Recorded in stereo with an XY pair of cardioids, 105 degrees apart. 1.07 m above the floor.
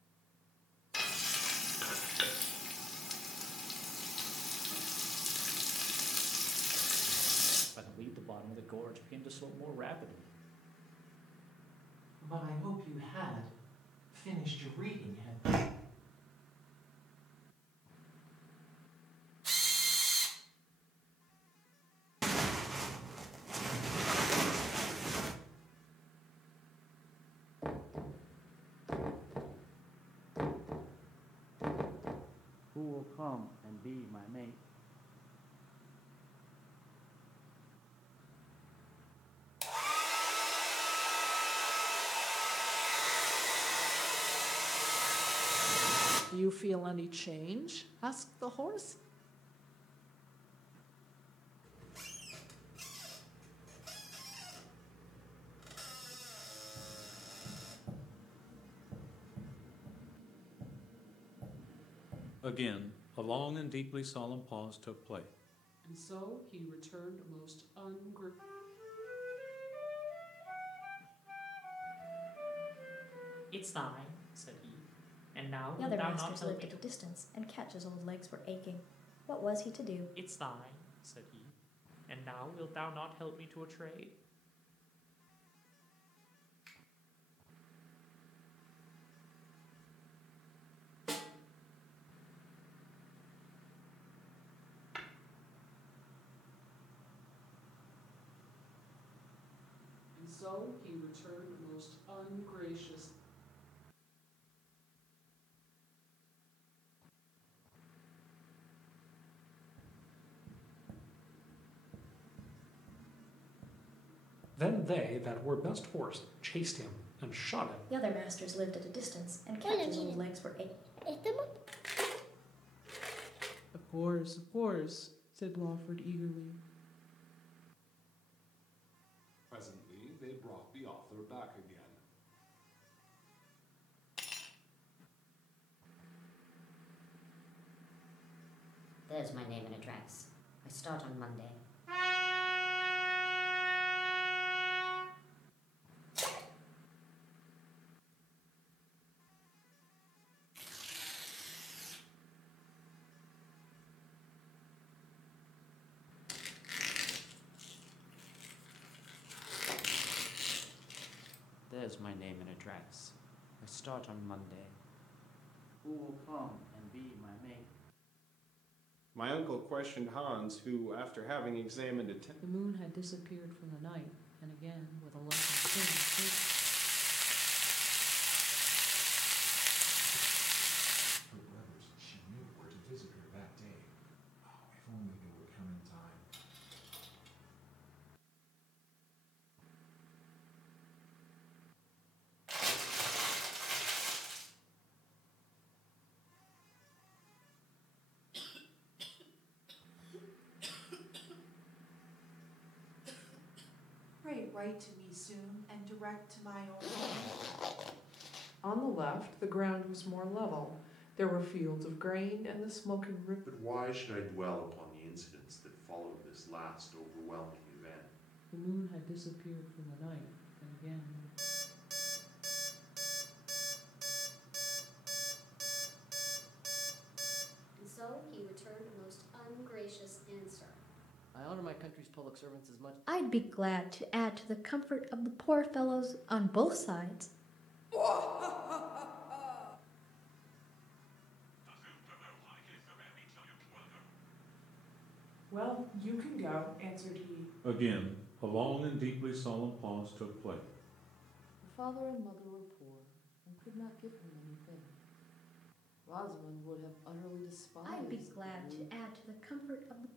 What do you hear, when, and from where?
0.9 s frying: 20° left, 1.6 m
7.8 s a man speaking: 65° right, 1.0 m
12.2 s a woman speaking: 55° right, 2.5 m
15.4 s a door slam: 65° right, 1.3 m
19.4 s a drill: 40° right, 1.3 m
22.2 s tearing paper: 25° right, 1.0 m
27.6 s knocking: 5° right, 0.9 m
32.8 s a man speaking: 10° right, 0.5 m
39.6 s a hair dryer: straight ahead, 0.9 m
46.3 s a woman speaking: 15° right, 0.6 m
51.6 s a squeak: 10° right, 2 m
56.8 s tapping: 70° right, 2 m
62.4 s a man speaking: 45° left, 0.5 m
65.8 s a woman speaking: 20° right, 1.4 m
68.4 s a flute: 5° right, 2 m
73.5 s a man speaking: straight ahead, 1.3 m
75.8 s a woman speaking: 50° left, 1.0 m
80.2 s a man speaking: straight ahead, 0.9 m
86.7 s a finger snap: 20° right, 3 m
91.1 s a snare drum: 25° right, 1.6 m
95.0 s tapping: 20° right, 3 m
100.2 s a woman speaking: 65° right, 3 m
109.8 s tapping: 65° right, 1.0 m
114.6 s a man speaking: 5° right, 1.3 m
117.9 s a woman speaking: 30° right, 1.8 m
119.6 s a child speaking: 10° right, 0.8 m
121.7 s cutlery clinking: 5° right, 0.7 m
123.7 s a woman speaking: 35° left, 0.7 m
129.5 s a man speaking: straight ahead, 2.0 m
134.2 s cutlery clinking: 40° left, 0.7 m
139.1 s a woman speaking: 40° left, 1.5 m
141.9 s a trumpet: 35° right, 2 m
146.2 s a splash: 15° right, 3 m
150.6 s tearing paper: 15° right, 1.2 m
156.3 s a squeak: 35° left, 0.9 m
161.7 s a woman speaking: 55° left, 0.7 m
165.8 s a man speaking: 5° right, 2 m
169.2 s a man speaking: 50° right, 0.9 m
172.4 s a woman speaking: 35° right, 1.0 m
175.3 s frying: 5° right, 0.5 m
181.3 s a man speaking: 70° right, 3.5 m
186.3 s a dropped coin: 20° right, 2.5 m
192.5 s crumpling: 40° right, 2.5 m
198.3 s a cough: 35° right, 2.5 m
204.2 s a woman speaking: 20° right, 2.5 m
206.8 s a zipper: 45° left, 0.7 m
208.6 s a woman speaking: 50° left, 1.4 m
213.4 s a man speaking: 10° right, 2.5 m
218.5 s a woman speaking: straight ahead, 1.0 m
221.4 s an alarm clock: 50° right, 1.7 m
227.8 s a woman speaking: 10° right, 2.5 m
231.3 s a man speaking: 55° right, 0.8 m
233.1 s a woman speaking: straight ahead, 0.8 m
237.9 s laughter: 40° left, 0.7 m
241.7 s whispering: 20° right, 1.4 m
245.5 s a woman speaking: 50° right, 2.5 m
247.6 s a man speaking: 50° right, 0.9 m
251.6 s a woman speaking: 60° left, 1.1 m
257.9 s a woman speaking: 15° right, 2 m